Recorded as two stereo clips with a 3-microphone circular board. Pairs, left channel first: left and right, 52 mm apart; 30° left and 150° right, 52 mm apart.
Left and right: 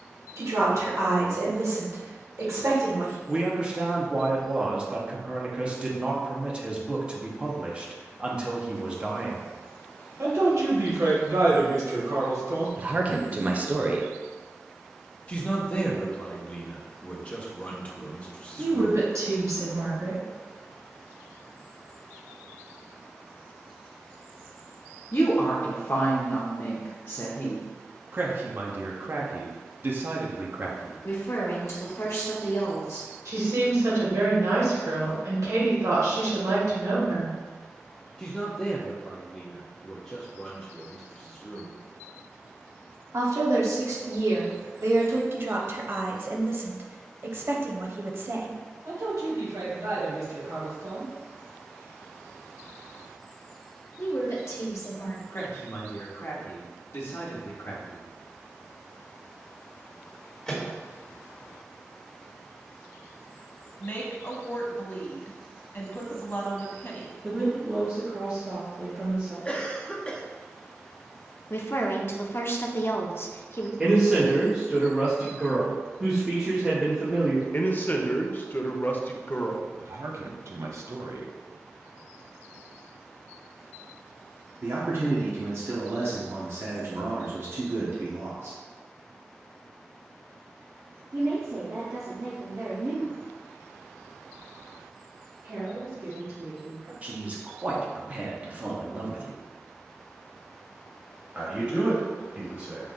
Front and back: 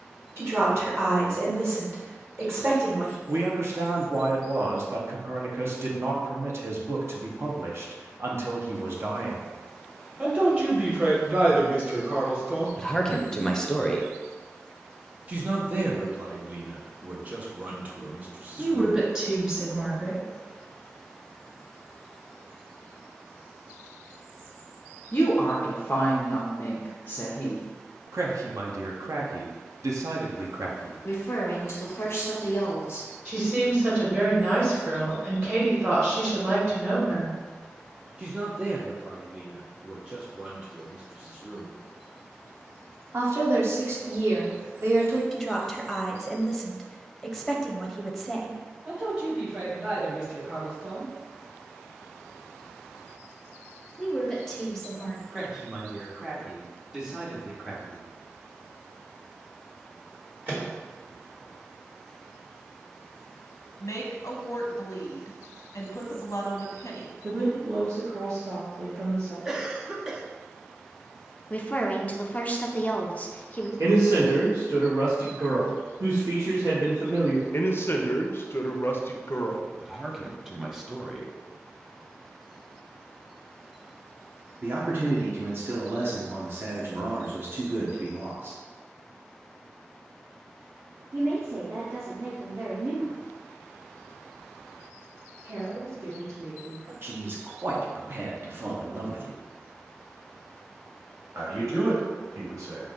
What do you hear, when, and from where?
0.4 s a woman speaking: 110° right, 1.7 m
3.3 s a man speaking: 150° right, 0.9 m
10.2 s a man speaking: 90° right, 1.3 m
12.8 s a man speaking: 45° right, 0.5 m
15.3 s a man speaking: 155° left, 0.9 m
18.6 s a woman speaking: 75° right, 1.5 m
25.1 s a woman speaking: 70° left, 0.6 m
28.1 s a man speaking: 135° right, 0.7 m
31.0 s a woman speaking: 75° left, 0.9 m
33.2 s a woman speaking: 100° right, 1.9 m
38.2 s a man speaking: 160° left, 0.6 m
43.1 s a woman speaking: 110° right, 1.0 m
45.3 s a woman speaking: 55° right, 0.7 m
48.9 s a man speaking: 95° right, 1.9 m
54.0 s a woman speaking: 115° left, 1.1 m
55.3 s a man speaking: 130° left, 1.1 m
60.5 s a microwave: 170° left, 1.6 m
63.8 s a woman speaking: 45° left, 0.8 m
67.2 s a woman speaking: 135° right, 1.3 m
69.5 s a cough: 145° left, 0.7 m
71.5 s a woman speaking: 85° left, 0.5 m
73.8 s a man speaking: 165° right, 1.2 m
77.5 s a man speaking: 55° left, 0.6 m
79.8 s a man speaking: 65° right, 0.8 m
84.6 s a man speaking: 115° right, 0.9 m
91.1 s a woman speaking: 115° right, 0.9 m
95.4 s a woman speaking: 125° right, 1.3 m
97.0 s a man speaking: 140° right, 0.8 m
101.3 s a man speaking: 150° right, 1.9 m